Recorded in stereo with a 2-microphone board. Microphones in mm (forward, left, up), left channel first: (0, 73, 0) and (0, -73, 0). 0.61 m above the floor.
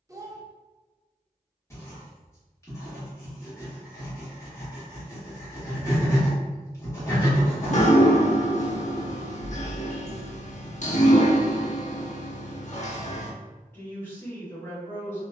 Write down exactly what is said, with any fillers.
Do you see the red rose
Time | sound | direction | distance
0.1 | a child speaking | 20° right (ahead or behind) | 0.5 m
1.7 | writing | 20° left (ahead or behind) | 1.1 m
7.6 | dripping | 55° left (ahead or behind) | 0.5 m
13.7 | a woman speaking | 15° left (ahead or behind) | 1.2 m